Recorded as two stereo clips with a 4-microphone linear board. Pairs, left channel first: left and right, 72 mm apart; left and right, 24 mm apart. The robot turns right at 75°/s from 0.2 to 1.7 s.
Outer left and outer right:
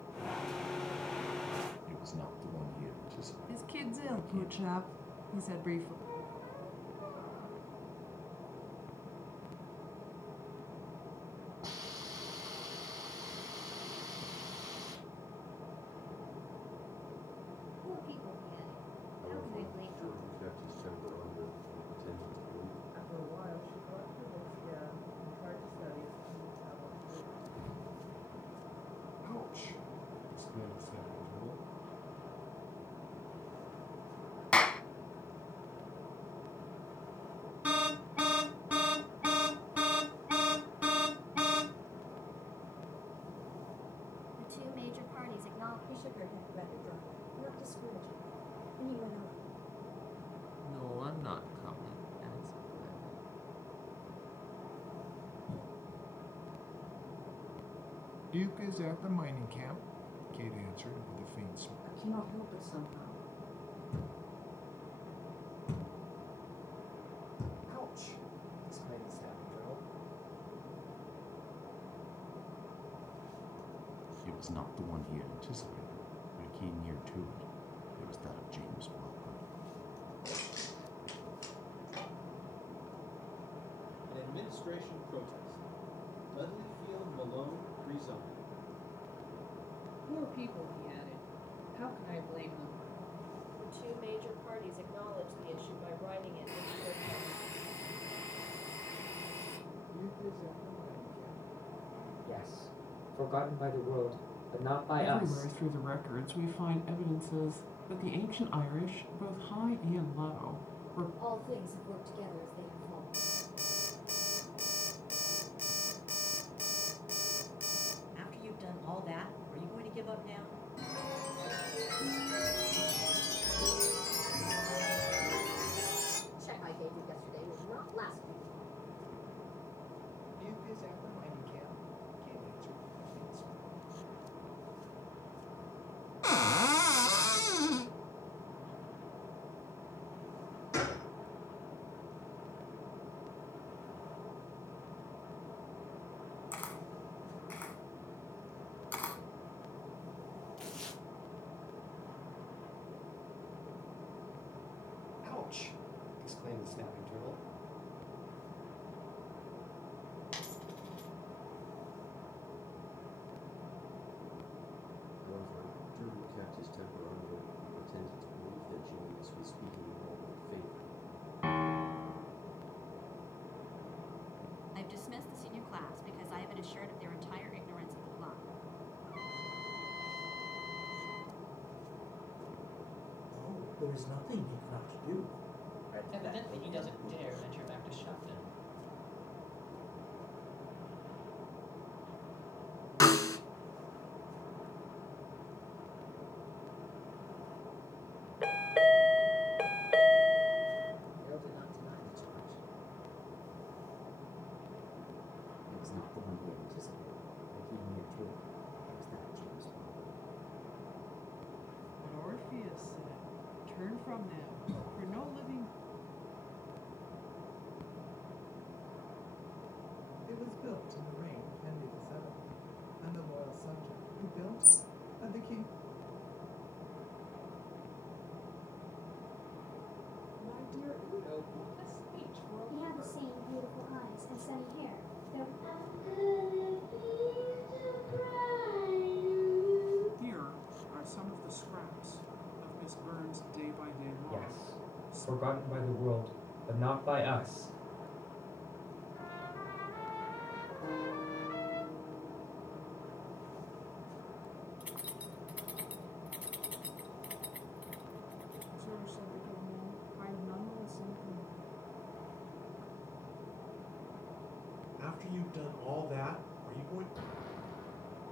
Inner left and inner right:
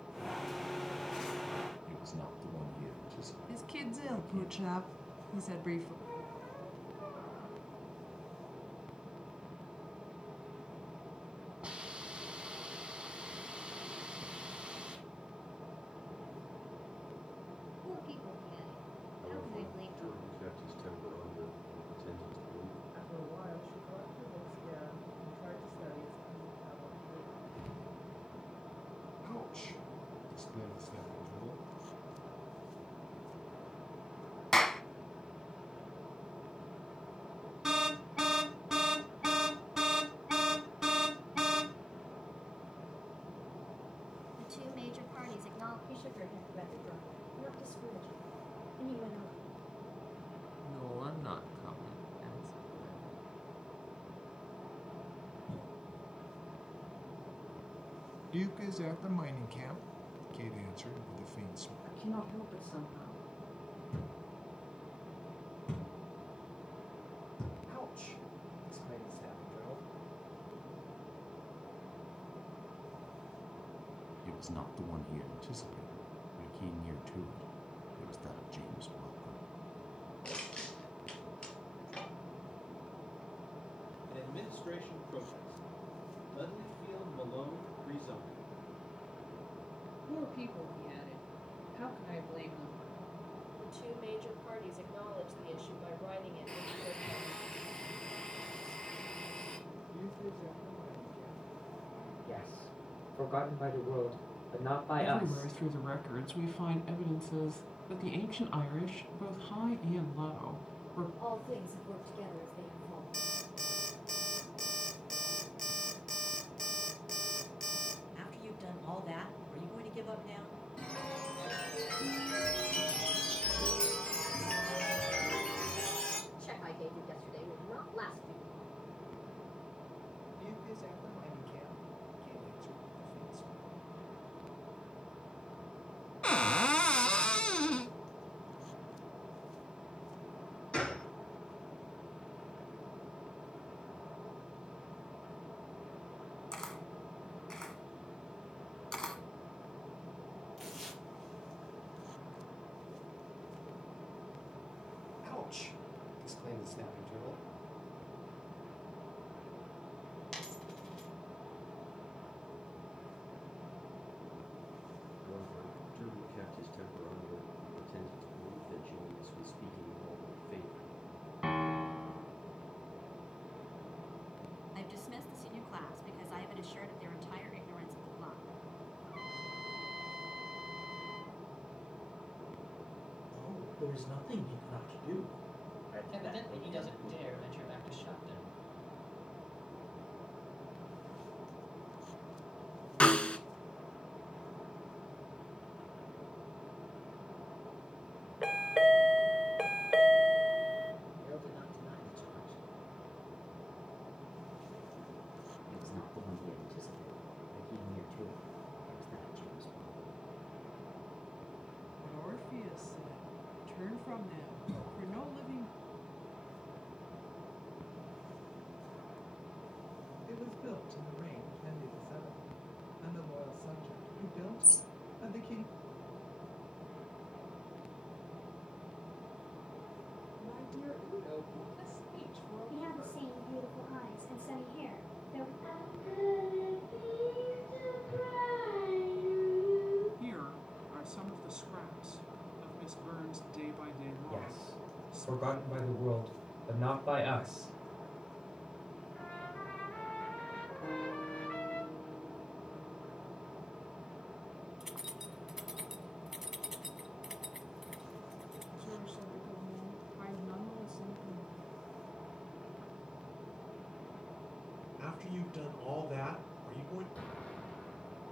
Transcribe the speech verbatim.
It was not the one he had anticipated. His kid's ill, Kutchnap, he said briefly. No, I'm not coming. That's Duke is at the mining camp, Kate answered with a faint smile. I cannot help it somehow. Ouch! exclaimed Savage. It was not the one he had anticipated. When he came near to it, it was that of James Welcome. An administration protest. Dudley Field Malone resigned. Poor people, he added. How can I blame them? The two major parties acknowledged the issue by writing it into their documents. Yes. Forgotten by the world, but not by us. Everywhere through the records we find evidences that the ancient Irish, both high and low, were... All things have worked together as they have fallen. After you've done all that, are you going to give up now? Check I gave you yesterday was not last week. Duke is at the mining camp. Can't answer the fence. Ouch! Exclaimed the snapping turtle. However, Derby kept his temper under and pretended to believe that James was speaking in all good faith. I've dismissed the senior class because I have been assured of their entire ignorance of the plot. Oh, there is nothing he cannot do. Evidently, he doesn't dare venture back to Shopton. Turn from them, for no living... It was built in the reign of Henry the Seventh, and the loyal subject who built, and the king... My dear Udo, what a speech for a We have the same beautiful eyes and sunny hair, though I'm good to cry. Here are some of the scraps of Miss Burns' day-by-day walk. Yes, forgotten by the world, but not by us. After you've done all that, are you going to...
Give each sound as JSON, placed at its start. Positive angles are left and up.
{"t": 1.9, "sound": "a man speaking", "side_deg": 0, "distance_m": 3.0}
{"t": 3.5, "sound": "a woman speaking", "side_deg": -25, "distance_m": 1.3}
{"t": 6.0, "sound": "a squeak", "side_deg": 85, "distance_m": 6.5}
{"t": 11.6, "sound": "a hiss", "side_deg": -50, "distance_m": 2.0}
{"t": 17.8, "sound": "a woman speaking", "side_deg": -30, "distance_m": 4.0}
{"t": 19.2, "sound": "a man speaking", "side_deg": 35, "distance_m": 7.0}
{"t": 22.9, "sound": "a woman speaking", "side_deg": -30, "distance_m": 3.0}
{"t": 27.5, "sound": "a thud", "side_deg": 35, "distance_m": 7.5}
{"t": 29.2, "sound": "a man speaking", "side_deg": 30, "distance_m": 1.7}
{"t": 34.5, "sound": "a clap", "side_deg": 15, "distance_m": 0.9}
{"t": 37.6, "sound": "an alarm", "side_deg": -20, "distance_m": 1.7}
{"t": 44.4, "sound": "a woman speaking", "side_deg": -30, "distance_m": 1.3}
{"t": 45.9, "sound": "a woman speaking", "side_deg": 50, "distance_m": 7.5}
{"t": 50.6, "sound": "a woman speaking", "side_deg": 0, "distance_m": 1.0}
{"t": 55.5, "sound": "a cough", "side_deg": 70, "distance_m": 3.5}
{"t": 58.3, "sound": "a man speaking", "side_deg": -25, "distance_m": 1.2}
{"t": 61.8, "sound": "a woman speaking", "side_deg": 60, "distance_m": 5.0}
{"t": 63.9, "sound": "a thud", "side_deg": 40, "distance_m": 6.0}
{"t": 67.7, "sound": "a man speaking", "side_deg": 55, "distance_m": 8.0}
{"t": 74.2, "sound": "a man speaking", "side_deg": 10, "distance_m": 1.1}
{"t": 80.2, "sound": "crushing", "side_deg": 50, "distance_m": 4.5}
{"t": 84.1, "sound": "a man speaking", "side_deg": 65, "distance_m": 7.0}
{"t": 90.1, "sound": "a woman speaking", "side_deg": 25, "distance_m": 4.0}
{"t": 93.6, "sound": "a woman speaking", "side_deg": -20, "distance_m": 4.0}
{"t": 96.5, "sound": "a blender", "side_deg": 40, "distance_m": 1.9}
{"t": 99.9, "sound": "a man speaking", "side_deg": 60, "distance_m": 3.0}
{"t": 102.3, "sound": "a man speaking", "side_deg": 80, "distance_m": 7.0}
{"t": 105.0, "sound": "a woman speaking", "side_deg": 30, "distance_m": 1.8}
{"t": 111.2, "sound": "a woman speaking", "side_deg": 75, "distance_m": 6.5}
{"t": 113.1, "sound": "an alarm clock", "side_deg": 25, "distance_m": 1.9}
{"t": 118.2, "sound": "a man speaking", "side_deg": 15, "distance_m": 3.0}
{"t": 120.8, "sound": "a chime", "side_deg": 40, "distance_m": 4.5}
{"t": 126.3, "sound": "a woman speaking", "side_deg": 45, "distance_m": 8.5}
{"t": 130.4, "sound": "a man speaking", "side_deg": -10, "distance_m": 4.0}
{"t": 136.2, "sound": "a cupboard door", "side_deg": 50, "distance_m": 0.5}
{"t": 140.7, "sound": "a gunshot", "side_deg": 45, "distance_m": 8.0}
{"t": 146.5, "sound": "a camera shutter", "side_deg": 25, "distance_m": 1.8}
{"t": 150.6, "sound": "tearing paper", "side_deg": 10, "distance_m": 5.0}
{"t": 155.2, "sound": "a man speaking", "side_deg": 15, "distance_m": 4.0}
{"t": 160.3, "sound": "a dropped coin", "side_deg": 20, "distance_m": 4.5}
{"t": 165.2, "sound": "a man speaking", "side_deg": 65, "distance_m": 3.5}
{"t": 171.4, "sound": "a piano", "side_deg": -25, "distance_m": 1.3}
{"t": 174.8, "sound": "a woman speaking", "side_deg": -5, "distance_m": 1.7}
{"t": 179.1, "sound": "a trumpet", "side_deg": 0, "distance_m": 2.0}
{"t": 183.3, "sound": "a man speaking", "side_deg": 50, "distance_m": 7.5}
{"t": 186.1, "sound": "a man speaking", "side_deg": 5, "distance_m": 6.0}
{"t": 193.0, "sound": "a snare drum", "side_deg": 55, "distance_m": 0.9}
{"t": 198.4, "sound": "a chime", "side_deg": -10, "distance_m": 1.0}
{"t": 201.2, "sound": "a man speaking", "side_deg": 50, "distance_m": 6.5}
{"t": 205.7, "sound": "a man speaking", "side_deg": 45, "distance_m": 6.0}
{"t": 212.0, "sound": "a woman speaking", "side_deg": 15, "distance_m": 1.0}
{"t": 214.7, "sound": "a cough", "side_deg": -5, "distance_m": 5.0}
{"t": 220.3, "sound": "a woman speaking", "side_deg": 35, "distance_m": 6.0}
{"t": 224.6, "sound": "a bird", "side_deg": 30, "distance_m": 0.8}
{"t": 230.4, "sound": "a woman speaking", "side_deg": 25, "distance_m": 4.5}
{"t": 232.7, "sound": "a woman speaking", "side_deg": 65, "distance_m": 4.5}
{"t": 235.6, "sound": "singing", "side_deg": 85, "distance_m": 3.5}
{"t": 240.2, "sound": "a woman speaking", "side_deg": -35, "distance_m": 1.6}
{"t": 244.3, "sound": "a man speaking", "side_deg": -15, "distance_m": 5.0}
{"t": 249.2, "sound": "a trumpet", "side_deg": 55, "distance_m": 3.5}
{"t": 250.8, "sound": "a guitar", "side_deg": 70, "distance_m": 7.0}
{"t": 254.8, "sound": "keys jangling", "side_deg": -20, "distance_m": 0.8}
{"t": 258.8, "sound": "a woman speaking", "side_deg": -40, "distance_m": 3.0}
{"t": 265.0, "sound": "a man speaking", "side_deg": -25, "distance_m": 3.5}
{"t": 267.1, "sound": "an explosion", "side_deg": 65, "distance_m": 3.0}